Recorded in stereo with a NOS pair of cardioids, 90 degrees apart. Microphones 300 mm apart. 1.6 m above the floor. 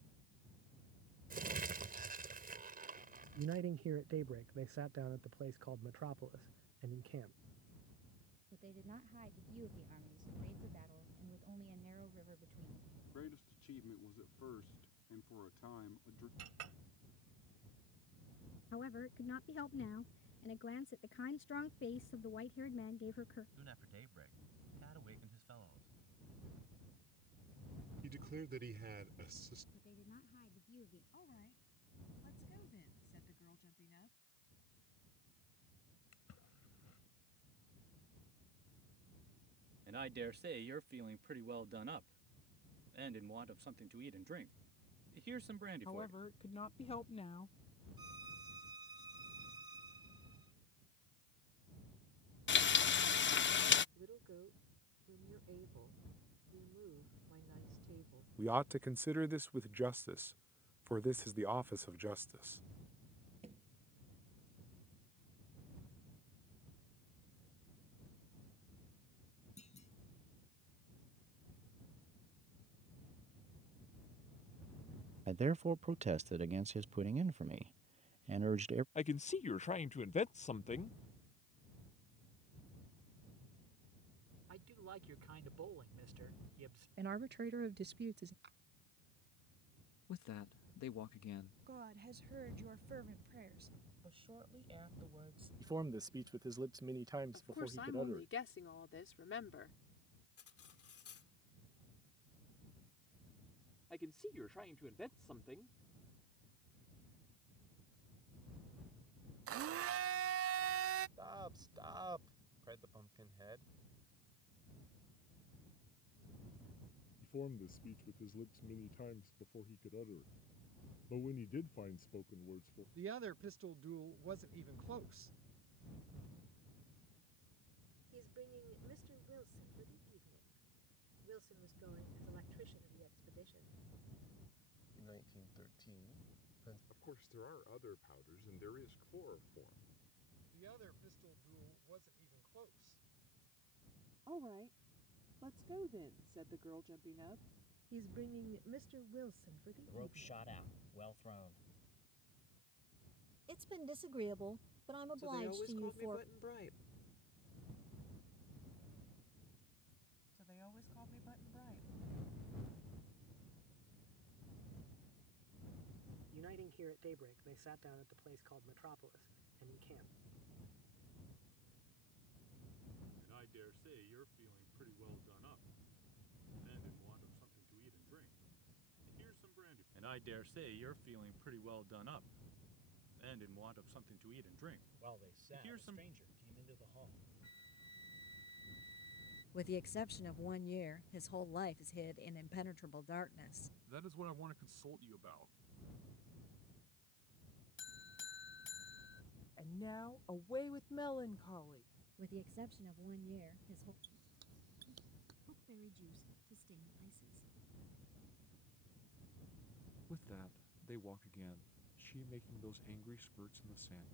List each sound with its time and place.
1.3 s crumpling: 30° right
3.4 s a man speaking: 50° right
8.5 s a woman speaking: 25° right
13.1 s a man speaking: 65° left
16.4 s a clink: 60° right
18.7 s a woman speaking: 45° left
23.6 s a man speaking: 55° right
28.0 s a man speaking: 35° right
29.7 s a woman speaking: 30° left
31.1 s a woman speaking: 35° left
36.1 s a splash: 60° left
39.9 s a man speaking: 35° right
45.9 s a woman speaking: 20° left
48.0 s a violin: 15° right
52.5 s frying: 40° left
54.0 s a woman speaking: 60° right
58.4 s a man speaking: 10° right
63.4 s a thud: 20° right
69.6 s a clunk: 20° left
75.3 s a man speaking: 25° right
79.0 s a man speaking: 25° left
84.5 s a man speaking: 60° right
87.0 s a woman speaking: 35° right
88.4 s a clap: 35° right
90.1 s a man speaking: 70° left
91.7 s a woman speaking: 35° right
94.0 s a woman speaking: 20° right
95.6 s a man speaking: 15° right
97.3 s a woman speaking: 45° left
100.4 s cutlery clinking: 55° left
103.9 s a man speaking: straight ahead
109.5 s a blender: 55° right
111.2 s a man speaking: 15° right
117.2 s a man speaking: 30° left
123.0 s a woman speaking: 50° right
128.1 s a woman speaking: 55° right
134.9 s a man speaking: 15° left
136.9 s a man speaking: 40° left
140.5 s a woman speaking: 60° right
144.3 s a woman speaking: 15° right
147.9 s a woman speaking: 45° right
149.9 s a man speaking: 25° left
153.5 s a woman speaking: 20° right
155.2 s a woman speaking: 35° left
160.3 s a woman speaking: 5° left
166.3 s a man speaking: 60° right
173.2 s a man speaking: 60° right
179.9 s a man speaking: 50° right
185.0 s a man speaking: 30° right
187.4 s a flute: 65° left
189.5 s a woman speaking: 35° left
193.9 s a man speaking: 65° right
197.8 s a buzzer: 40° left
199.6 s a woman speaking: 15° left
202.2 s a woman speaking: 35° right
204.0 s a squeak: 55° right
205.5 s a woman speaking: 40° right
210.1 s a man speaking: 5° left